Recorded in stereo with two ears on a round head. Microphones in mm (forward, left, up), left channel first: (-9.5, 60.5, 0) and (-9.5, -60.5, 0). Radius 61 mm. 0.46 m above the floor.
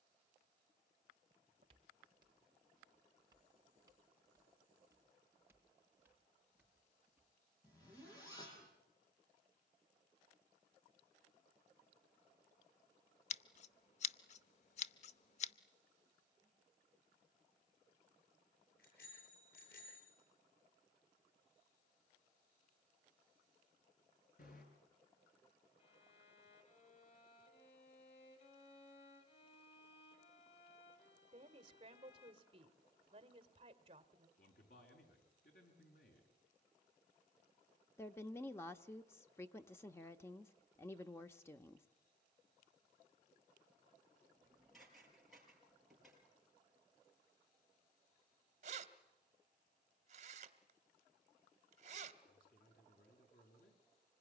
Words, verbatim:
Bandy scrambled to his feet, letting his pipe drop in the... One could buy anything, get anything made. There had been many lawsuits, frequent disinheritings, and even worse doings. Let's get into the veranda for a minute.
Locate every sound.
1.3 s footsteps: 45° right (ahead or behind), 4 m; by 7.3 s 10° right (ahead or behind), 5.5 m
7.6 s a zipper: 30° left (ahead or behind), 6.5 m
13.3 s scissors: 55° left (ahead or behind), 0.7 m
18.8 s a bicycle bell: 75° left (ahead or behind), 8.5 m
24.4 s a bicycle bell: 80° left, 5.5 m
25.8 s a violin: 50° left (ahead or behind), 3.5 m
31.3 s a woman speaking: 45° right (ahead or behind), 1.5 m
34.4 s a man speaking: 80° left, 5.5 m
38.0 s a woman speaking: 20° left (ahead or behind), 0.7 m
44.4 s dishes clattering: centre (ahead or behind), 6.5 m
48.6 s keys jangling: 55° right (ahead or behind), 1.2 m
52.3 s a man speaking: 75° left (ahead or behind), 4 m